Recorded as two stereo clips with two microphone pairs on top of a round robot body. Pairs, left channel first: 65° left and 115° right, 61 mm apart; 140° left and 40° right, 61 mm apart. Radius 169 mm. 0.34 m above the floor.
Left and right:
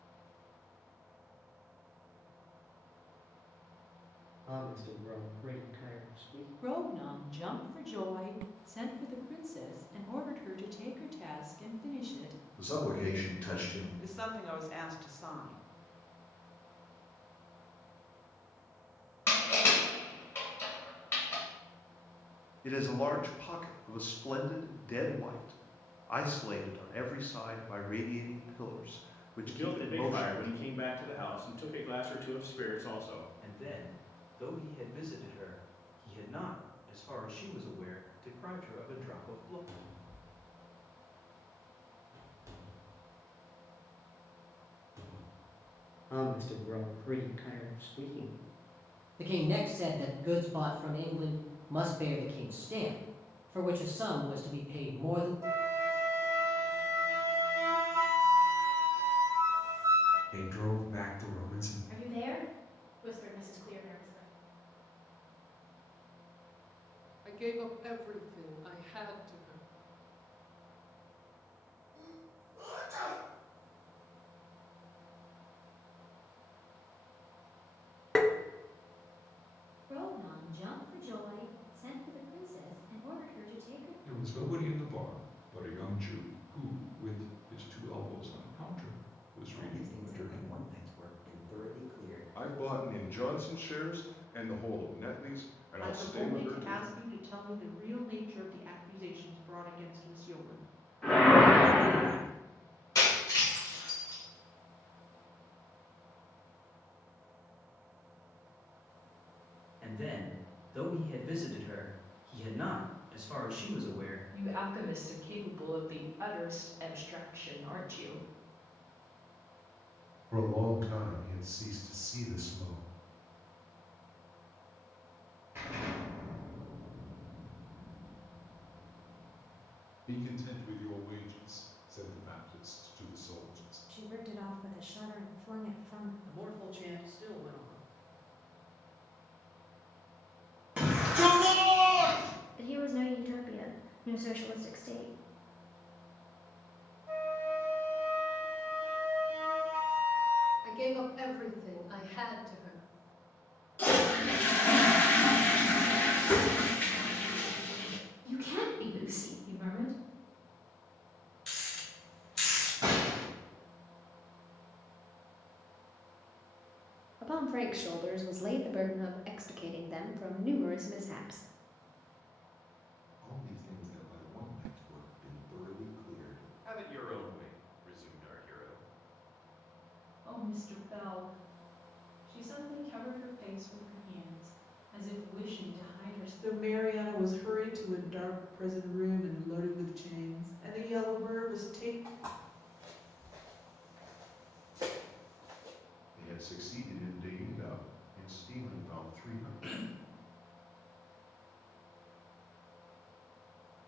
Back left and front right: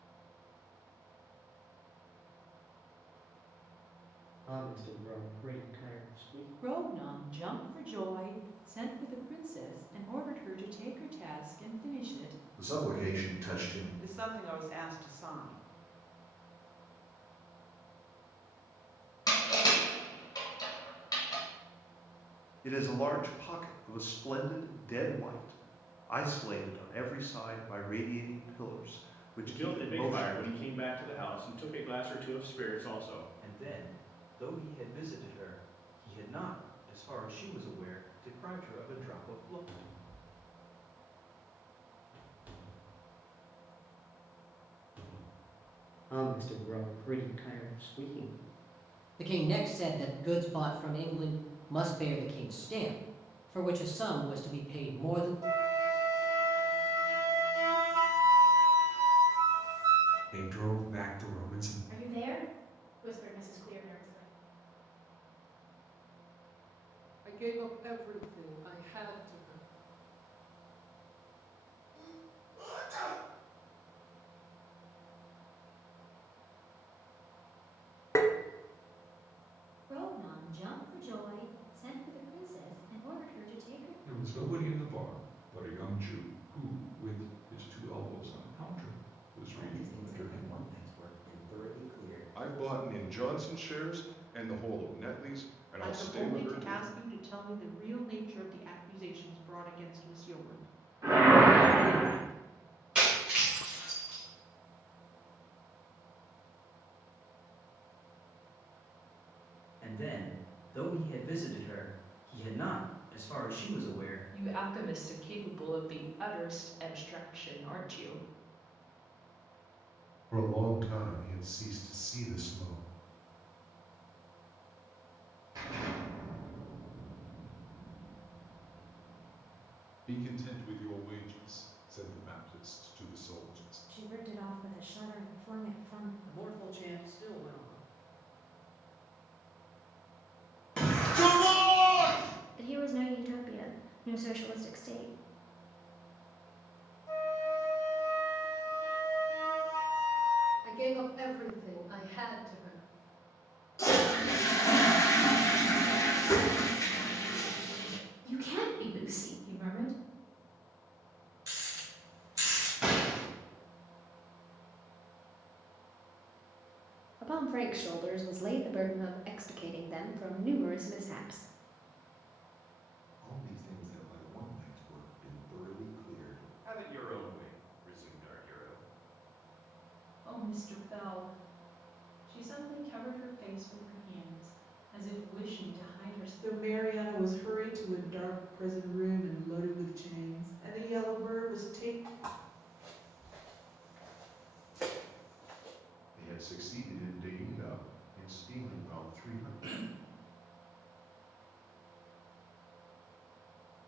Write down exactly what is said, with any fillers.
Grognon jumped for joy, sent for the princess, and ordered her to take her task and finish it. This obligation touched him. It's something I was asked to sign. It is a large pocket of a splendid dead white, isolated on every side by radiating pillars, He which keep built a it big fire when he motionless. came back to the house and took a glass or two of spirits also. And then, though he had visited her, he had not, as far as she was aware, deprived her of a drop of blood. The king next said that goods bought from England must bear the king's stamp, for which a sum was to be paid more than. They drove back the Romans and Are you there? Whispered Missus Clear nervously. I gave up everything I had to her. Grognon jumped for joy, sent for the princess, and ordered her to take her. There was nobody in the bar but a young Jew who, with his two elbows on the counter, was All reading these things make my Maturin. one night's work been thoroughly cleared. I've bought in Johnson shares and the whole of Netley's, and I'll I come stay with only her to till ask you to tell me the real nature of the accusations brought against Miss Yolland. And then, though he had visited her, he had not, as far as she was aware. You alchemists are capable of the utterest abstraction, aren't you? For a long time he had ceased to see the smoke. Be content with your wages, said the Baptist to the soldiers. She ripped it off with a shudder and flung it from. The mournful chant still went on. But here was no utopia, no socialistic state. I gave up everything I had to her. You can't be Lucy, he murmured. Upon Frank's shoulders was laid the burden of extricating them from numerous mishaps. All these things have by one night's work been thoroughly cleared. Have it your own way, resumed our hero. Oh, Mister Bell. She suddenly covered her face with her hands, as if wishing to hide herself. So Mariana was hurried to a dark prison room and loaded with chains, and the yellow bird was taken. They had succeeded in digging it up and stealing about three hundred.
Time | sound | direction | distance
4.5 | a man speaking | 90° right | 1.8 m
6.6 | a woman speaking | 25° right | 1.1 m
12.6 | a man speaking | 5° left | 1.7 m
14.0 | a woman speaking | 15° right | 1.1 m
19.3 | crushing | 125° left | 1.0 m
22.6 | a man speaking | 105° left | 0.9 m
29.5 | a man speaking | 85° left | 1.2 m
33.4 | a man speaking | 5° right | 1.9 m
39.7 | a cupboard door | 95° right | 1.0 m
46.1 | a man speaking | 90° left | 1.3 m
49.2 | a man speaking | 135° right | 0.9 m
55.4 | a flute | 70° right | 0.6 m
60.3 | a man speaking | 40° left | 1.3 m
61.9 | a woman speaking | straight ahead | 1.7 m
67.2 | a woman speaking | 35° right | 1.1 m
72.0 | a sneeze | 75° right | 1.9 m
78.2 | tapping | 145° left | 0.6 m
79.9 | a woman speaking | 70° right | 2 m
84.0 | a man speaking | 15° right | 1.8 m
89.5 | a man speaking | 20° right | 2 m
92.3 | a man speaking | 50° left | 1.0 m
95.8 | a woman speaking | 95° right | 0.9 m
101.0 | a whoosh | 10° right | 1.4 m
103.0 | breaking glass | 35° left | 2.0 m
109.8 | a man speaking | 175° left | 1.9 m
114.3 | a woman speaking | 110° right | 1.6 m
120.3 | a man speaking | 140° right | 1.9 m
125.5 | an explosion | 55° right | 1.7 m
130.1 | a man speaking | 60° left | 1.4 m
133.9 | a woman speaking | 45° right | 0.9 m
136.2 | a man speaking | 175° right | 1.5 m
140.8 | a shout | 150° right | 1.4 m
142.6 | a woman speaking | 60° left | 0.9 m
147.1 | a flute | 175° right | 0.6 m
150.6 | a woman speaking | 20° right | 2 m
153.8 | a toilet flushing | 120° left | 0.9 m
158.2 | a woman speaking | 70° right | 1.8 m
161.5 | a rattle | 20° right | 1.7 m
162.8 | a gunshot | 115° right | 1.1 m
167.2 | a woman speaking | 50° right | 0.9 m
173.2 | a man speaking | 65° right | 1.6 m
176.7 | a man speaking | 25° right | 1.5 m
180.2 | a woman speaking | 80° right | 1.5 m
186.4 | a woman speaking | 25° right | 2 m
192.0 | footsteps | 75° right | 2.0 m
196.2 | a man speaking | 10° left | 1.9 m
199.6 | throat clearing | 20° right | 0.6 m